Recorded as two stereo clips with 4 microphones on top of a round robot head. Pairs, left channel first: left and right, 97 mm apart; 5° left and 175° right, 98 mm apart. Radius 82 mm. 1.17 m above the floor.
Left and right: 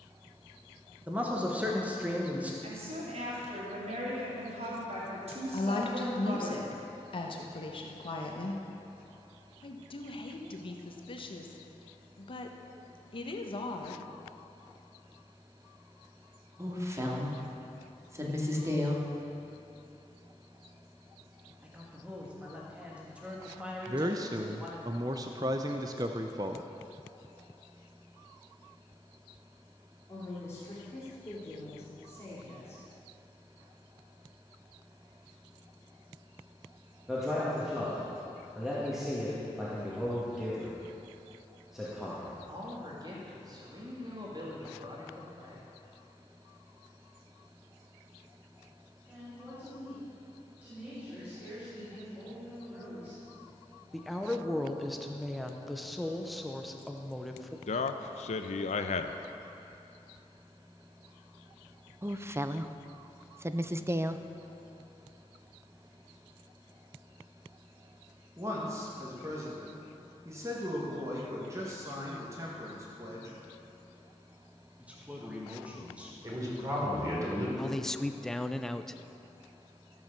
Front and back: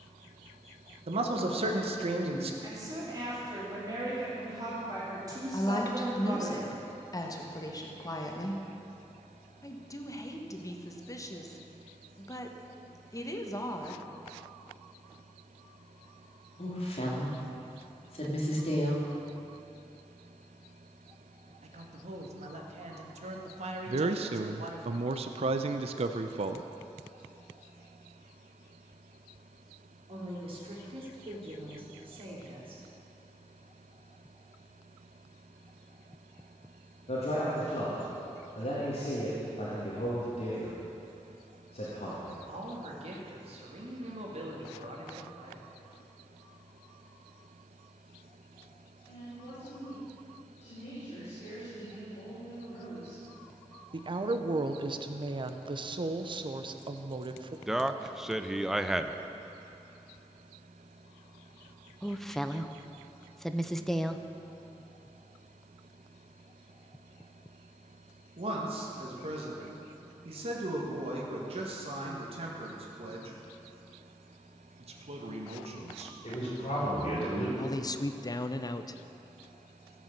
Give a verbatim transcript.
The muscles of certain streams and s- And soon after, when Mary had been hugged by her two I liked sunburned music, brothers, answered Felicia quietly. I do hate to be suspicious, but it is odd. "Oh, Phil," said Missus Dale. I got the hose in my left hand and turned the fiery Very tinder to the soon, a water. more surprising discovery followed. Only the strictest vigilance can save this. "Now dry up the flood, and let me see if I can behold the giver," said Connor. All of her gift is serene immobility brought into play. And what to me? To nature, it's scarcely been wholly a ruse. The outer world is to man the sole source of motive for. Doc, said he, I had it. "Old fellow," said Missus Dale. Once, as president, he said to a boy who had just signed the temperance pledge, "It's fluttering motions. It was probably a delusion." How they sweep down and out.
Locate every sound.
1.1 s a man speaking: 165° right, 1.4 m
2.6 s a woman speaking: 115° right, 3 m
5.5 s a woman speaking: 60° left, 1.2 m
9.6 s a woman speaking: 60° left, 1.4 m
16.6 s a woman speaking: 30° right, 2.5 m
21.6 s a man speaking: 170° right, 1.5 m
23.9 s a man speaking: 150° right, 0.5 m
30.1 s a woman speaking: 160° left, 3.5 m
37.1 s a man speaking: 5° right, 2.5 m
42.5 s a man speaking: 150° right, 2 m
49.0 s a woman speaking: 15° right, 5 m
53.9 s a woman speaking: straight behind, 0.8 m
57.7 s a man speaking: 100° left, 0.6 m
62.0 s a woman speaking: 75° right, 0.6 m
68.4 s a man speaking: 155° right, 1.8 m
74.8 s a man speaking: 170° right, 1.6 m
76.2 s a man speaking: 35° right, 4.5 m
77.6 s a man speaking: 5° left, 0.6 m